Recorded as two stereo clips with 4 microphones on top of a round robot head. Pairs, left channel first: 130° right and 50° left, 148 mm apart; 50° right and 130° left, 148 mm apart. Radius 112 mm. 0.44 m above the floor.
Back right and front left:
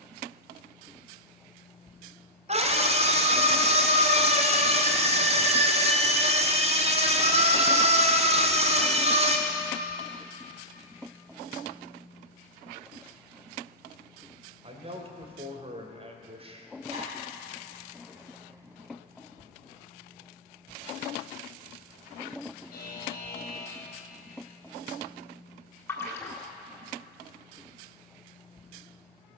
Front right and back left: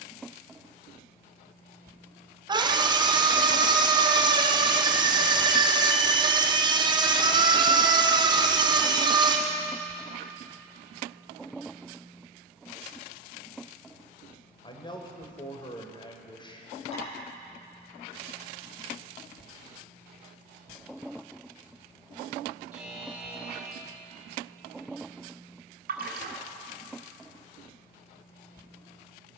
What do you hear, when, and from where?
2.5 s a scream: 80° left, 2 m
14.6 s a man speaking: 5° left, 2 m
16.9 s tapping: straight ahead, 7.5 m
22.7 s a buzzer: 150° right, 5 m
25.9 s a splash: 160° left, 1.8 m